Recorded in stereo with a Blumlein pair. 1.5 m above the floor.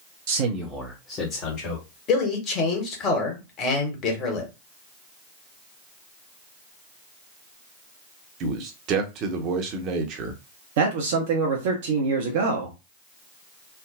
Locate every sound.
0.3 s a man speaking: 60° right, 0.8 m; by 1.8 s 45° left, 1.7 m
2.1 s a man speaking: 35° left, 1.3 m
8.4 s a man speaking: 35° right, 0.9 m
10.8 s a man speaking: 50° right, 0.7 m